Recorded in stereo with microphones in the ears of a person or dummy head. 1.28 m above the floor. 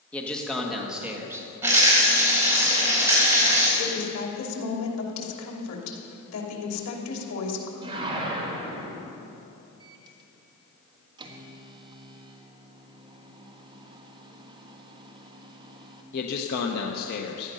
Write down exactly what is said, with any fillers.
He had just gone downstairs. It was at this moment of discomfort that the inspector's voice grew. He had just gone downstairs.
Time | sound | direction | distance
0.1 | a man speaking | 10° left (ahead or behind) | 1.9 m
1.6 | a rattle | 10° right (ahead or behind) | 4 m
3.8 | a woman speaking | 80° left | 3 m
7.8 | a whoosh | 25° right (ahead or behind) | 2.5 m
9.8 | a microwave | 25° right (ahead or behind) | 1.3 m
16.1 | a man speaking | 55° left (ahead or behind) | 1.0 m